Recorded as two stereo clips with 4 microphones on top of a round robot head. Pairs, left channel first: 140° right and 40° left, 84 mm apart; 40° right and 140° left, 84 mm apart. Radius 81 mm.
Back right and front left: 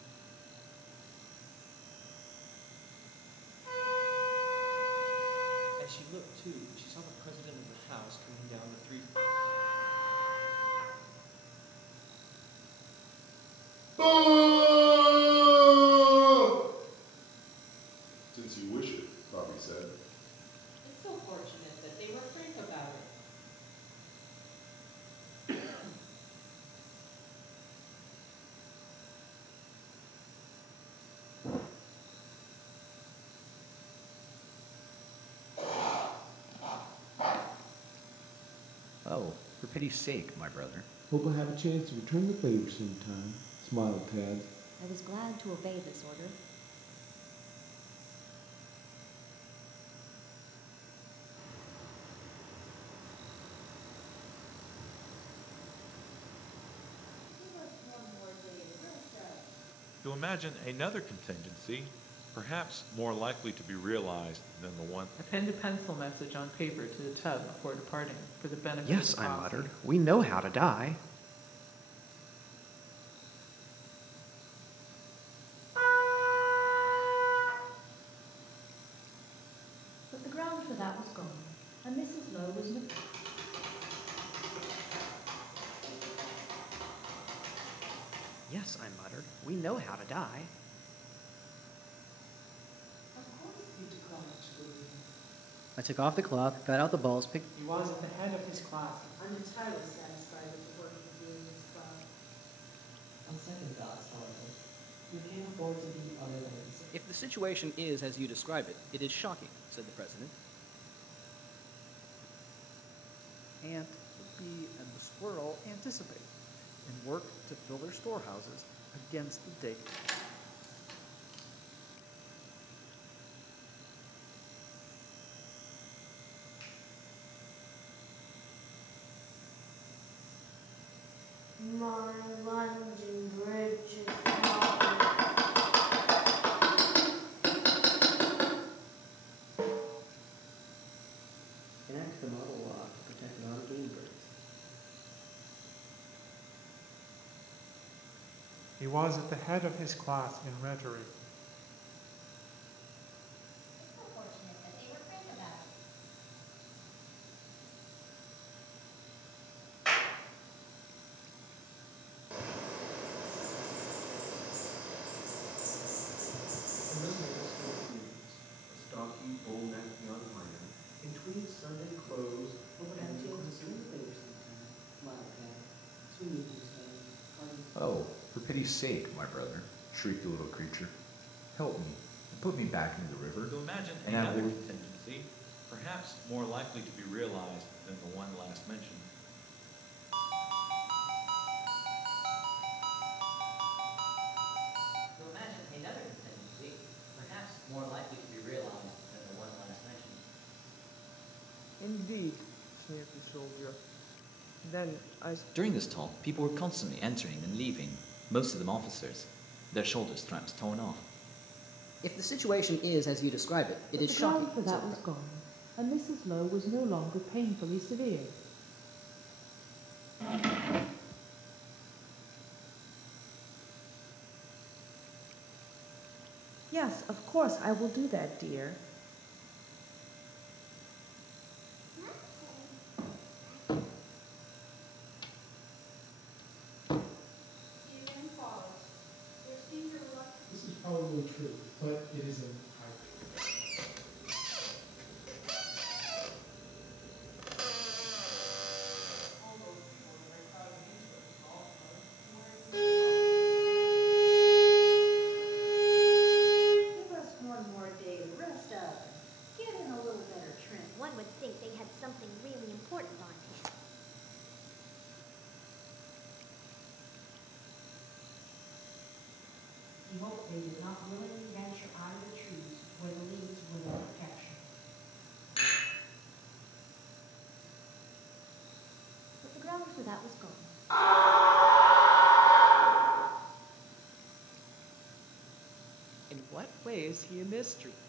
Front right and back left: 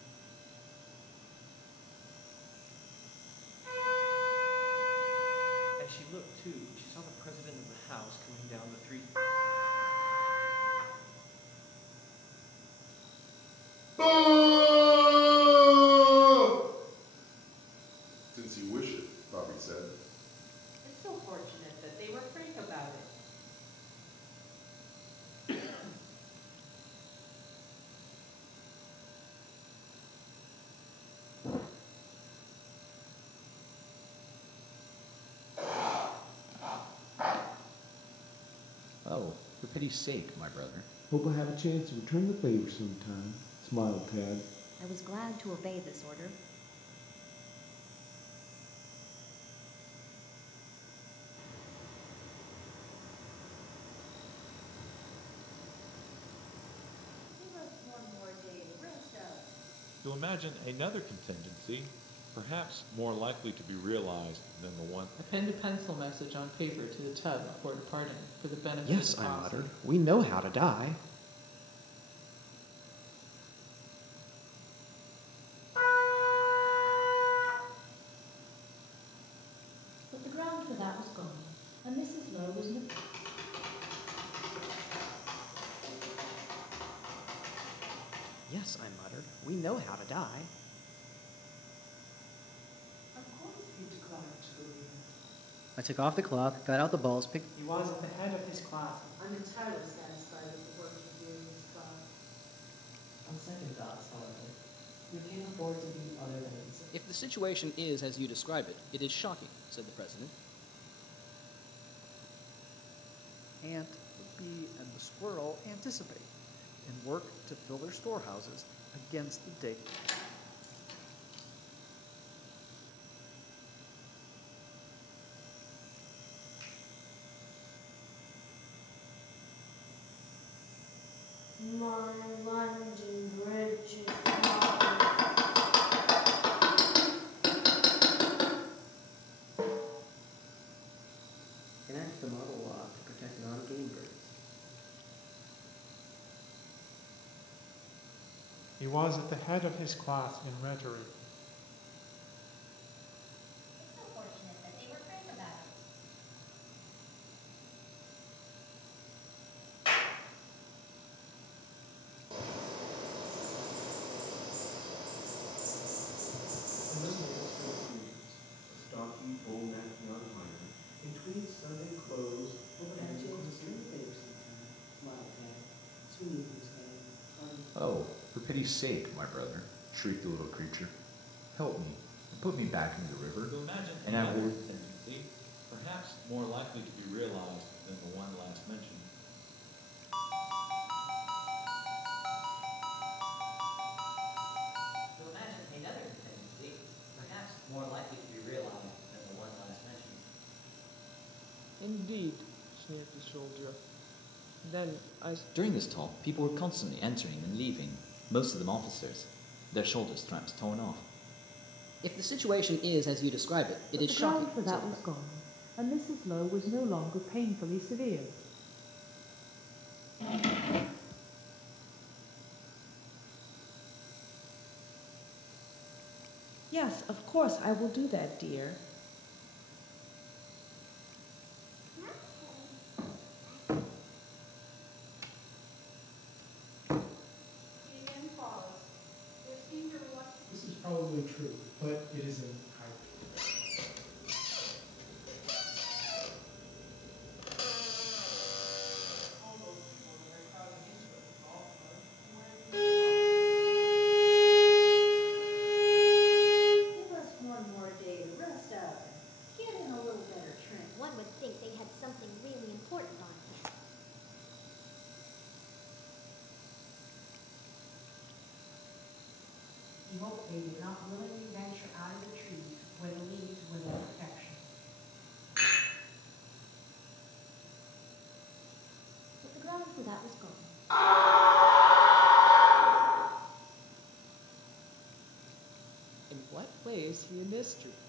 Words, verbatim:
As she looked too, she saw the president of the House coming down the street. Since you wish it, Bobby said. It's so fortunate that they were frank about it. Oh, for pity's sake, my brother. Hope I have a chance to return the favor sometime, smiled Tad. I was glad to obey this order. Give us one more day to rest up. To imagine another contingency, perhaps more likely to be realized than the one. I penned a pencil message on paper to the tub before departing, for the benefit yes, of the Yes, I muttered. We know how to die. But the ground for that was gone, and Missus Lowe was no... Yes, I muttered. We know how to die. Of course he declined to go in. I took off the cloth, got out the balls, picked... He was at the head of his class. I'm entirely satisfied with the work you do in this club. On second thoughts, however, you can't afford to be other than insane. If the situation is as you describe it, it is shocking, said the president. Ant, the bee, and the squirrel anticipate and work to fill their storehouses against the day. My London Bridge is gone. Enact the model law to protect non-game birds. He was at the head of his class in rhetoric. It's so fortunate that they were frank about it. A stocky, bull-necked young miner in tweed Sunday clothes. Hope I have a chance to return the favor sometime, smiled Tad. Soon you can decide which party. Oh, for pity's sake, my brother, shrieked the little creature. Help me, and put me back into the river. To imagine and another will... contingency, perhaps more likely to be realized than the one last mentioned. To imagine another contingency, perhaps more likely to be realized than the one last mentioned. Indeed, sneered the soldier. Then I... During this talk, people were constantly entering and leaving, most of them officers, their shoulder straps torn off. If the situation is as you describe it, it but is shocking. The ground for that was gone, and Missus Lowe was no longer painfully severe. Yes, of course, I will do that, dear. He again paused. There seemed a reluctance. This is probably true, but it is in private. All those people that are crowding into it all the time, and where do you Give us one more day to rest up and get in a little better trim. One would think they had something really important on. He hoped they did not willingly venture out of the trees where the leaves were their protection. But the ground for that was gone. In what way is he a mystery?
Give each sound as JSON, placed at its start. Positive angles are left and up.
{"t": 3.6, "sound": "a flute", "azimuth_deg": -150, "distance_m": 7.5}
{"t": 5.8, "sound": "a man speaking", "azimuth_deg": 30, "distance_m": 1.7}
{"t": 9.2, "sound": "a trumpet", "azimuth_deg": -165, "distance_m": 1.2}
{"t": 14.0, "sound": "a scream", "azimuth_deg": 45, "distance_m": 3.0}
{"t": 18.3, "sound": "a man speaking", "azimuth_deg": -160, "distance_m": 3.0}
{"t": 20.8, "sound": "a woman speaking", "azimuth_deg": -155, "distance_m": 3.0}
{"t": 25.5, "sound": "a cough", "azimuth_deg": -10, "distance_m": 2.5}
{"t": 31.4, "sound": "a thud", "azimuth_deg": -85, "distance_m": 0.6}
{"t": 35.6, "sound": "writing", "azimuth_deg": -145, "distance_m": 1.4}
{"t": 39.0, "sound": "a man speaking", "azimuth_deg": 105, "distance_m": 0.6}
{"t": 41.1, "sound": "a man speaking", "azimuth_deg": 5, "distance_m": 0.8}
{"t": 44.8, "sound": "a woman speaking", "azimuth_deg": 60, "distance_m": 1.1}
{"t": 51.4, "sound": "a hiss", "azimuth_deg": -25, "distance_m": 5.5}
{"t": 57.4, "sound": "a woman speaking", "azimuth_deg": -120, "distance_m": 3.5}
{"t": 60.0, "sound": "a man speaking", "azimuth_deg": 135, "distance_m": 0.6}
{"t": 65.2, "sound": "a woman speaking", "azimuth_deg": 150, "distance_m": 1.4}
{"t": 68.8, "sound": "a man speaking", "azimuth_deg": 115, "distance_m": 0.6}
{"t": 75.8, "sound": "a trumpet", "azimuth_deg": 0, "distance_m": 4.0}
{"t": 80.1, "sound": "a woman speaking", "azimuth_deg": 150, "distance_m": 2.5}
{"t": 82.9, "sound": "tapping", "azimuth_deg": 30, "distance_m": 4.0}
{"t": 88.5, "sound": "a man speaking", "azimuth_deg": -65, "distance_m": 0.8}
{"t": 93.1, "sound": "a woman speaking", "azimuth_deg": -155, "distance_m": 7.5}
{"t": 95.8, "sound": "a man speaking", "azimuth_deg": 85, "distance_m": 0.6}
{"t": 97.6, "sound": "a man speaking", "azimuth_deg": 0, "distance_m": 2.0}
{"t": 99.2, "sound": "a woman speaking", "azimuth_deg": 180, "distance_m": 4.0}
{"t": 103.2, "sound": "a man speaking", "azimuth_deg": 30, "distance_m": 3.5}
{"t": 106.9, "sound": "a man speaking", "azimuth_deg": -25, "distance_m": 0.5}
{"t": 113.6, "sound": "a man speaking", "azimuth_deg": -85, "distance_m": 0.7}
{"t": 119.9, "sound": "keys jangling", "azimuth_deg": -50, "distance_m": 1.6}
{"t": 126.6, "sound": "a finger snap", "azimuth_deg": -175, "distance_m": 4.5}
{"t": 131.6, "sound": "singing", "azimuth_deg": -30, "distance_m": 2.0}
{"t": 134.1, "sound": "hammering", "azimuth_deg": -70, "distance_m": 2.5}
{"t": 139.6, "sound": "a snare drum", "azimuth_deg": 90, "distance_m": 1.0}
{"t": 141.9, "sound": "a man speaking", "azimuth_deg": 65, "distance_m": 1.5}
{"t": 148.8, "sound": "a man speaking", "azimuth_deg": -20, "distance_m": 1.1}
{"t": 153.8, "sound": "a woman speaking", "azimuth_deg": -155, "distance_m": 8.0}
{"t": 159.8, "sound": "a clap", "azimuth_deg": -55, "distance_m": 4.5}
{"t": 162.3, "sound": "a bird", "azimuth_deg": 110, "distance_m": 1.4}
{"t": 166.9, "sound": "a man speaking", "azimuth_deg": -50, "distance_m": 4.5}
{"t": 172.8, "sound": "a man speaking", "azimuth_deg": -35, "distance_m": 3.0}
{"t": 177.8, "sound": "a man speaking", "azimuth_deg": 175, "distance_m": 1.3}
{"t": 183.5, "sound": "a man speaking", "azimuth_deg": 125, "distance_m": 1.7}
{"t": 190.1, "sound": "a ringtone", "azimuth_deg": 50, "distance_m": 0.5}
{"t": 195.2, "sound": "a man speaking", "azimuth_deg": -20, "distance_m": 5.0}
{"t": 201.8, "sound": "a woman speaking", "azimuth_deg": 165, "distance_m": 0.6}
{"t": 205.6, "sound": "a man speaking", "azimuth_deg": -55, "distance_m": 1.1}
{"t": 212.0, "sound": "a man speaking", "azimuth_deg": 170, "distance_m": 0.7}
{"t": 214.0, "sound": "a woman speaking", "azimuth_deg": 70, "distance_m": 0.8}
{"t": 220.2, "sound": "a drawer", "azimuth_deg": -35, "distance_m": 0.5}
{"t": 226.7, "sound": "a woman speaking", "azimuth_deg": -25, "distance_m": 1.0}
{"t": 232.0, "sound": "a child speaking", "azimuth_deg": 80, "distance_m": 2.0}
{"t": 233.7, "sound": "a cupboard door", "azimuth_deg": -170, "distance_m": 0.9}
{"t": 237.8, "sound": "a woman speaking", "azimuth_deg": -160, "distance_m": 6.5}
{"t": 240.5, "sound": "a man speaking", "azimuth_deg": -160, "distance_m": 6.5}
{"t": 243.0, "sound": "a squeak", "azimuth_deg": -45, "distance_m": 1.3}
{"t": 249.4, "sound": "a woman speaking", "azimuth_deg": 175, "distance_m": 7.0}
{"t": 252.7, "sound": "a violin", "azimuth_deg": -95, "distance_m": 1.6}
{"t": 256.9, "sound": "a woman speaking", "azimuth_deg": -60, "distance_m": 3.5}
{"t": 260.9, "sound": "a woman speaking", "azimuth_deg": -35, "distance_m": 1.5}
{"t": 263.5, "sound": "tearing paper", "azimuth_deg": 85, "distance_m": 0.7}
{"t": 270.1, "sound": "a woman speaking", "azimuth_deg": -150, "distance_m": 8.0}
{"t": 273.9, "sound": "a thud", "azimuth_deg": -5, "distance_m": 1.3}
{"t": 275.6, "sound": "a rattle", "azimuth_deg": -155, "distance_m": 5.0}
{"t": 279.4, "sound": "a woman speaking", "azimuth_deg": 100, "distance_m": 1.3}
{"t": 280.9, "sound": "a scream", "azimuth_deg": -85, "distance_m": 1.8}
{"t": 286.3, "sound": "a woman speaking", "azimuth_deg": 115, "distance_m": 0.7}